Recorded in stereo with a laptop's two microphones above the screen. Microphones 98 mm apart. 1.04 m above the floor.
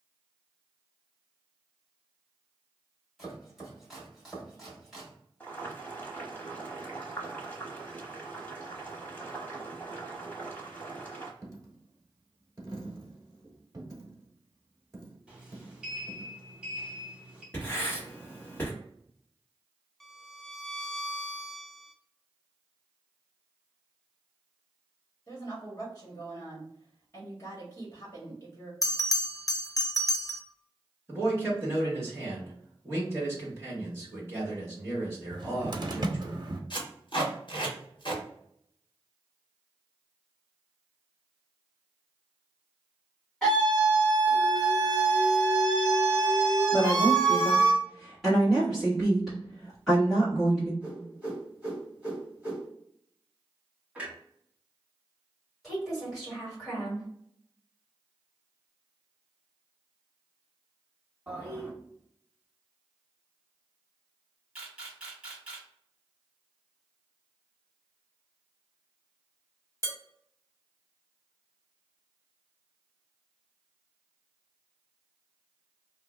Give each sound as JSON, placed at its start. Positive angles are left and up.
{"t": 3.2, "sound": "chopping", "side_deg": 0, "distance_m": 1.2}
{"t": 5.4, "sound": "boiling", "side_deg": 15, "distance_m": 0.9}
{"t": 11.4, "sound": "a dropped coin", "side_deg": -35, "distance_m": 0.8}
{"t": 15.3, "sound": "a sliding door", "side_deg": -10, "distance_m": 1.5}
{"t": 17.5, "sound": "writing", "side_deg": 20, "distance_m": 1.4}
{"t": 20.0, "sound": "a violin", "side_deg": 5, "distance_m": 0.5}
{"t": 25.3, "sound": "a woman speaking", "side_deg": 25, "distance_m": 1.2}
{"t": 28.8, "sound": "a bell", "side_deg": 40, "distance_m": 0.5}
{"t": 31.1, "sound": "a man speaking", "side_deg": -25, "distance_m": 1.3}
{"t": 35.3, "sound": "a cupboard door", "side_deg": -45, "distance_m": 0.6}
{"t": 36.7, "sound": "tape being pulled", "side_deg": 55, "distance_m": 0.9}
{"t": 43.4, "sound": "a scream", "side_deg": 5, "distance_m": 1.7}
{"t": 46.7, "sound": "a woman speaking", "side_deg": 0, "distance_m": 1.2}
{"t": 50.8, "sound": "a whoosh", "side_deg": -20, "distance_m": 1.7}
{"t": 54.0, "sound": "a clunk", "side_deg": -15, "distance_m": 1.0}
{"t": 55.6, "sound": "a woman speaking", "side_deg": 0, "distance_m": 1.7}
{"t": 61.3, "sound": "a toilet flushing", "side_deg": -20, "distance_m": 1.3}
{"t": 64.5, "sound": "a camera shutter", "side_deg": -10, "distance_m": 1.0}
{"t": 69.8, "sound": "dishes clattering", "side_deg": -30, "distance_m": 1.1}